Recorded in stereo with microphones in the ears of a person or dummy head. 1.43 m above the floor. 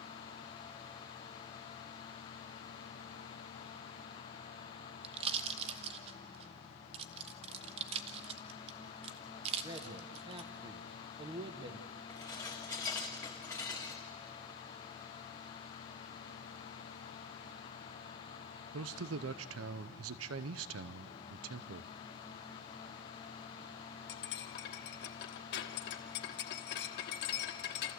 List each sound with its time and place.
5.0 s a pop: 35° right (ahead or behind), 1.1 m
9.6 s a man speaking: 30° right (ahead or behind), 1.0 m
12.1 s dishes clattering: 15° left (ahead or behind), 2 m
18.7 s a man speaking: 75° right (ahead or behind), 0.6 m
24.1 s cutlery clinking: 60° left (ahead or behind), 1.6 m